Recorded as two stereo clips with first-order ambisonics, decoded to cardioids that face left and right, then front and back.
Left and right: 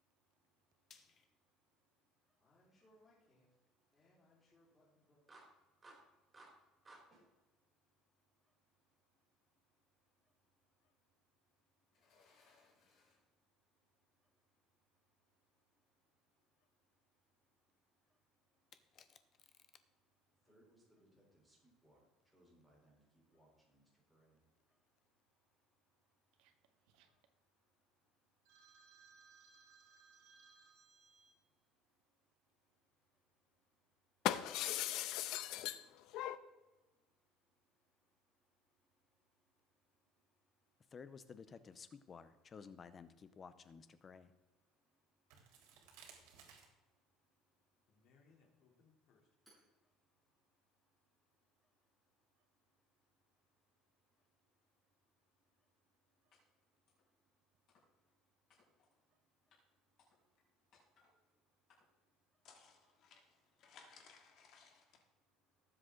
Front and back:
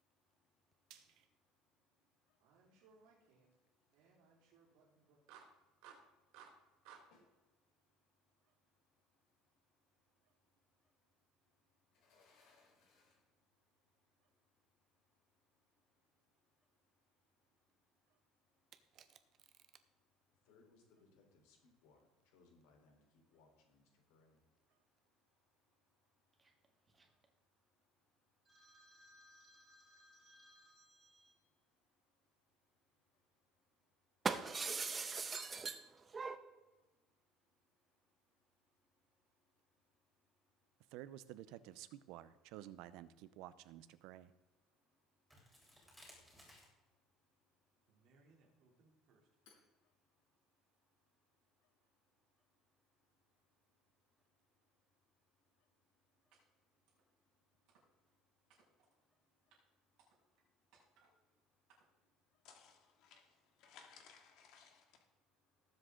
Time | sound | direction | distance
0.9 | frying | 150° left | 1.1 m
2.4 | a man speaking | 165° left | 4 m
5.3 | a clap | 165° right | 3 m
7.1 | a snare drum | 25° right | 7 m
11.9 | a sliding door | 40° left | 3 m
18.7 | a camera shutter | 140° left | 0.7 m
20.3 | a man speaking | straight ahead | 4 m
26.3 | whispering | 105° right | 1.8 m
28.4 | a phone ringing | 105° right | 2.5 m
34.2 | breaking glass | 110° left | 0.6 m
40.8 | a man speaking | 160° left | 0.6 m
45.3 | tearing paper | 90° right | 3.5 m
47.9 | a man speaking | 135° left | 3 m
49.5 | hammering | 5° right | 6 m
56.3 | chopping | 140° left | 6 m
62.5 | knocking | 40° left | 1.6 m